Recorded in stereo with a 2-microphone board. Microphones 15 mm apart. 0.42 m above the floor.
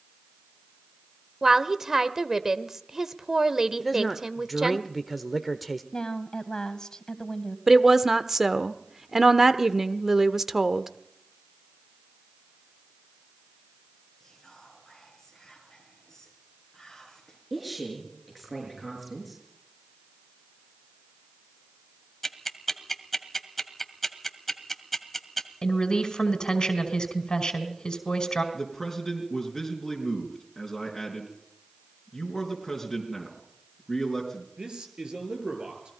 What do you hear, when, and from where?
1.4 s a woman speaking: 25° right (ahead or behind), 1.3 m
3.8 s a man speaking: centre (ahead or behind), 0.9 m
5.9 s a woman speaking: 55° left (ahead or behind), 2 m
7.7 s a woman speaking: 25° right (ahead or behind), 1.0 m
14.2 s whispering: 10° left (ahead or behind), 5.5 m
17.5 s a woman speaking: centre (ahead or behind), 6.5 m
22.2 s ticking: 10° left (ahead or behind), 2 m
25.6 s a woman speaking: 55° left (ahead or behind), 3 m
28.5 s a man speaking: 15° left (ahead or behind), 4 m
34.6 s a man speaking: 70° right (ahead or behind), 6.5 m